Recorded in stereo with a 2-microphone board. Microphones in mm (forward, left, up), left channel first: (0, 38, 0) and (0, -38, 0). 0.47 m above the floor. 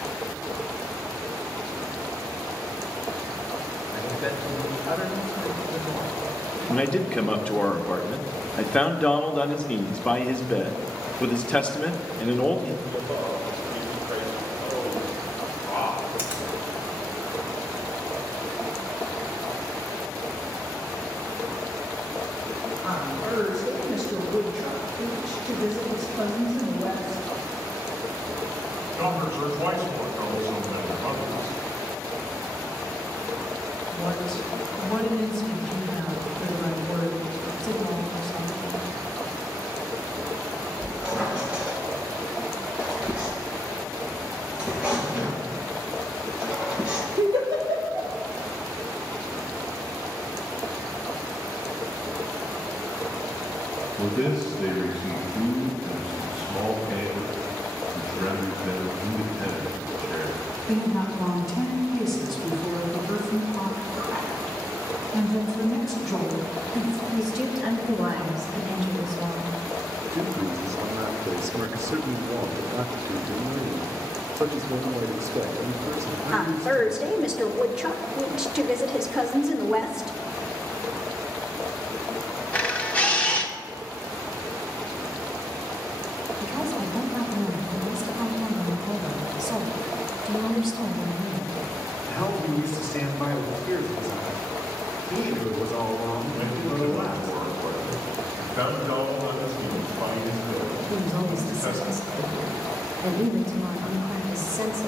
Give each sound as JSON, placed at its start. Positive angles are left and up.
{"t": 3.9, "sound": "a man speaking", "side_deg": 10, "distance_m": 2.5}
{"t": 6.7, "sound": "a man speaking", "side_deg": 15, "distance_m": 0.8}
{"t": 12.8, "sound": "a man speaking", "side_deg": -30, "distance_m": 3.5}
{"t": 14.6, "sound": "a man speaking", "side_deg": 30, "distance_m": 2.5}
{"t": 16.2, "sound": "a finger snap", "side_deg": -25, "distance_m": 2.5}
{"t": 22.8, "sound": "a woman speaking", "side_deg": 0, "distance_m": 2.0}
{"t": 29.0, "sound": "a man speaking", "side_deg": -30, "distance_m": 2.5}
{"t": 33.9, "sound": "a woman speaking", "side_deg": 10, "distance_m": 3.0}
{"t": 40.8, "sound": "a squeak", "side_deg": -15, "distance_m": 4.0}
{"t": 47.2, "sound": "a giggle", "side_deg": -50, "distance_m": 3.0}
{"t": 54.0, "sound": "a man speaking", "side_deg": -5, "distance_m": 2.0}
{"t": 60.7, "sound": "a woman speaking", "side_deg": 0, "distance_m": 3.0}
{"t": 67.1, "sound": "a woman speaking", "side_deg": -10, "distance_m": 3.5}
{"t": 70.1, "sound": "a man speaking", "side_deg": -40, "distance_m": 0.9}
{"t": 76.3, "sound": "a woman speaking", "side_deg": -10, "distance_m": 0.9}
{"t": 82.5, "sound": "a camera shutter", "side_deg": 20, "distance_m": 0.9}
{"t": 86.4, "sound": "a woman speaking", "side_deg": -5, "distance_m": 1.9}
{"t": 92.0, "sound": "a man speaking", "side_deg": 30, "distance_m": 1.5}
{"t": 96.3, "sound": "a man speaking", "side_deg": -35, "distance_m": 3.5}
{"t": 100.9, "sound": "a woman speaking", "side_deg": -45, "distance_m": 1.7}